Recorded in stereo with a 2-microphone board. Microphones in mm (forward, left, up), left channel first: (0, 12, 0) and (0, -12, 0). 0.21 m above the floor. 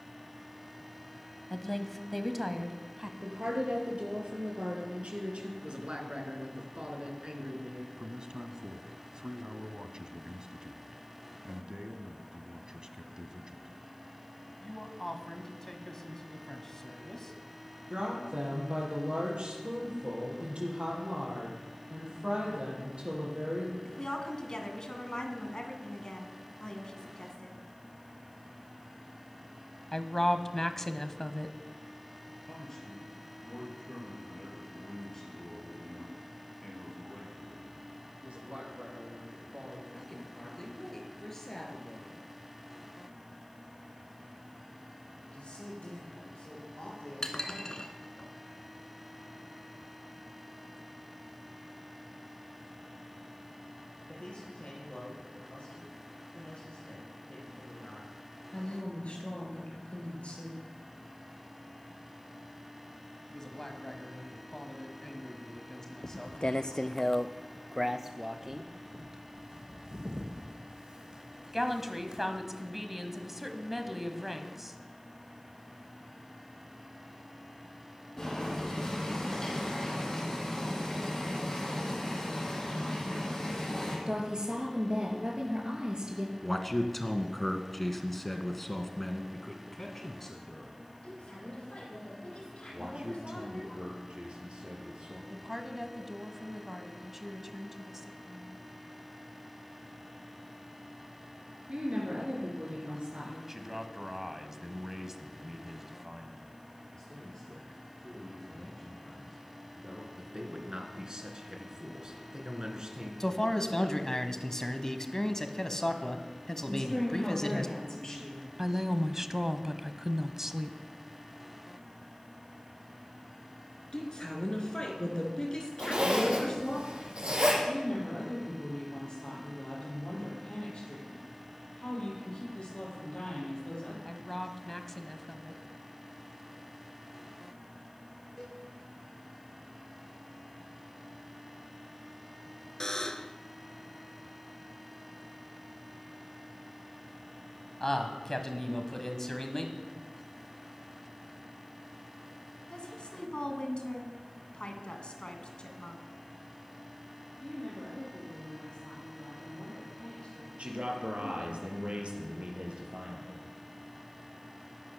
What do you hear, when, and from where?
1.5 s a woman speaking: 15° left (ahead or behind), 1.2 m; by 3.1 s 25° right (ahead or behind), 1.3 m
3.2 s a woman speaking: 75° right (ahead or behind), 4 m
5.6 s a man speaking: 55° right (ahead or behind), 3 m
8.0 s a man speaking: 35° right (ahead or behind), 1.3 m
14.6 s a man speaking: 20° left (ahead or behind), 1.8 m
17.9 s a woman speaking: 50° right (ahead or behind), 5.5 m
23.9 s a woman speaking: 35° left (ahead or behind), 2.5 m
29.9 s a woman speaking: 20° left (ahead or behind), 1.0 m
32.5 s a man speaking: 20° left (ahead or behind), 4.5 m
38.2 s a man speaking: 80° right, 9 m
39.9 s a woman speaking: 20° left (ahead or behind), 4 m
45.3 s a man speaking: 65° left (ahead or behind), 6.5 m
47.2 s dishes clattering: 30° left (ahead or behind), 1.7 m
54.1 s a man speaking: 55° left (ahead or behind), 7 m
58.5 s a woman speaking: 70° left (ahead or behind), 5 m
63.3 s a man speaking: 25° left (ahead or behind), 1.5 m
66.0 s footsteps: 65° left (ahead or behind), 1.0 m; by 72.2 s 45° right (ahead or behind), 5 m
71.5 s a woman speaking: 10° right (ahead or behind), 1.5 m
78.2 s boiling: 30° left (ahead or behind), 9 m
84.1 s a woman speaking: 45° right (ahead or behind), 4.5 m
86.4 s a man speaking: 5° left (ahead or behind), 1.9 m
89.3 s a man speaking: 15° left (ahead or behind), 1.5 m
91.0 s a woman speaking: 60° left (ahead or behind), 9 m
92.7 s a man speaking: 55° right (ahead or behind), 4.5 m
95.3 s a woman speaking: 15° right (ahead or behind), 1.6 m
101.7 s a woman speaking: 55° right (ahead or behind), 4 m
103.5 s a man speaking: 20° right (ahead or behind), 1.3 m
106.9 s a man speaking: 35° left (ahead or behind), 4 m
110.2 s a man speaking: 40° right (ahead or behind), 3.5 m
113.2 s a man speaking: 25° left (ahead or behind), 1.2 m
116.7 s a woman speaking: 25° left (ahead or behind), 4.5 m
118.6 s a woman speaking: 15° right (ahead or behind), 1.0 m
123.9 s a woman speaking: 35° left (ahead or behind), 3.5 m
125.8 s a zipper: 65° right (ahead or behind), 8 m
127.6 s a woman speaking: 50° left (ahead or behind), 8 m
134.1 s a woman speaking: 10° left (ahead or behind), 1.0 m
138.4 s a cowbell: 5° left (ahead or behind), 5 m
142.8 s a buzzer: 25° left (ahead or behind), 0.6 m
147.8 s a man speaking: 20° left (ahead or behind), 1.6 m
152.7 s a woman speaking: 50° left (ahead or behind), 2.5 m
157.4 s a woman speaking: 45° left (ahead or behind), 9.5 m
160.6 s a man speaking: 70° right (ahead or behind), 4.5 m